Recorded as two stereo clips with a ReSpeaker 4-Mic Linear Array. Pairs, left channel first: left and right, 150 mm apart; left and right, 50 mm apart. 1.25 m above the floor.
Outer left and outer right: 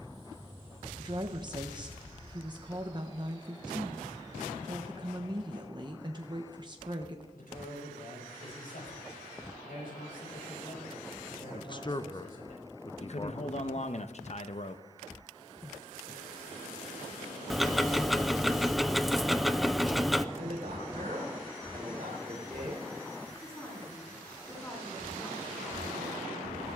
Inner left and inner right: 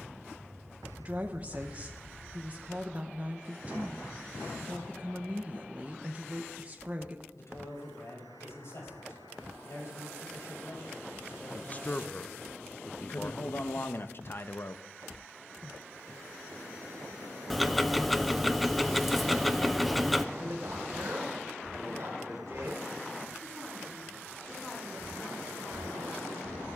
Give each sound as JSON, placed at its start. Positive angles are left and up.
{"t": 1.0, "sound": "a woman speaking", "side_deg": -30, "distance_m": 1.0}
{"t": 7.3, "sound": "a man speaking", "side_deg": 70, "distance_m": 7.0}
{"t": 11.5, "sound": "a man speaking", "side_deg": 30, "distance_m": 0.6}
{"t": 13.0, "sound": "a man speaking", "side_deg": 50, "distance_m": 1.0}
{"t": 17.5, "sound": "ticking", "side_deg": 0, "distance_m": 0.6}
{"t": 20.4, "sound": "a man speaking", "side_deg": -75, "distance_m": 4.0}
{"t": 23.4, "sound": "a woman speaking", "side_deg": 25, "distance_m": 9.5}